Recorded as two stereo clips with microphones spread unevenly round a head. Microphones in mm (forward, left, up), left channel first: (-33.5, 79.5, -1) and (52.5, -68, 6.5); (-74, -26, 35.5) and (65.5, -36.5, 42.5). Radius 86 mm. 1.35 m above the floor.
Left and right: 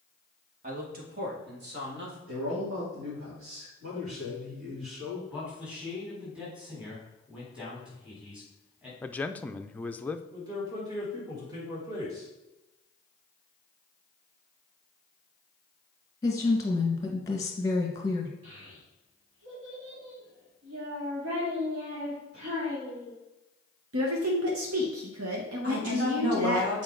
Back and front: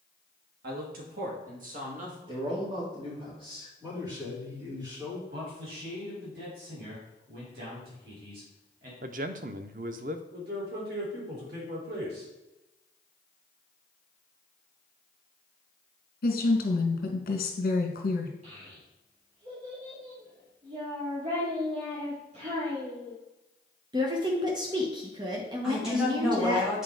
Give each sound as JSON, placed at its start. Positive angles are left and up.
{"t": 0.6, "sound": "a man speaking", "azimuth_deg": -15, "distance_m": 1.7}
{"t": 2.3, "sound": "a man speaking", "azimuth_deg": -55, "distance_m": 2.5}
{"t": 3.8, "sound": "a man speaking", "azimuth_deg": -65, "distance_m": 3.5}
{"t": 5.3, "sound": "a man speaking", "azimuth_deg": 25, "distance_m": 3.5}
{"t": 9.0, "sound": "a man speaking", "azimuth_deg": 40, "distance_m": 0.5}
{"t": 10.3, "sound": "a man speaking", "azimuth_deg": 10, "distance_m": 4.0}
{"t": 16.2, "sound": "a woman speaking", "azimuth_deg": -165, "distance_m": 1.7}
{"t": 18.4, "sound": "a child speaking", "azimuth_deg": -45, "distance_m": 2.5}
{"t": 23.9, "sound": "a woman speaking", "azimuth_deg": -65, "distance_m": 1.1}
{"t": 25.6, "sound": "a woman speaking", "azimuth_deg": -90, "distance_m": 2.5}